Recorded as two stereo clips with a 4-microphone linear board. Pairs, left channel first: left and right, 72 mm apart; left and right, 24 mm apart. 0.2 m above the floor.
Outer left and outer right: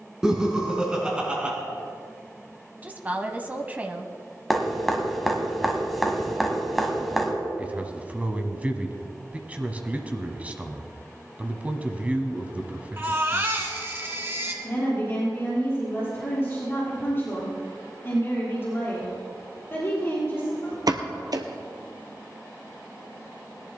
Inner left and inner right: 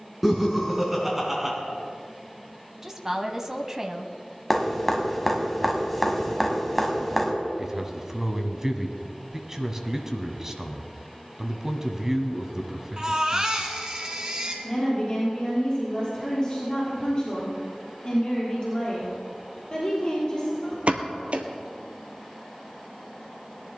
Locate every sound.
0.2 s laughter: 10° right (ahead or behind), 2.0 m; by 1.6 s 15° right (ahead or behind), 1.5 m
2.8 s a woman speaking: 20° right (ahead or behind), 1.0 m
4.5 s dripping: centre (ahead or behind), 1.7 m
7.6 s a man speaking: 20° right (ahead or behind), 1.2 m
13.0 s a baby crying: 30° right (ahead or behind), 1.8 m
14.6 s a woman speaking: 30° left (ahead or behind), 5.5 m
20.9 s a pop: 60° right (ahead or behind), 1.1 m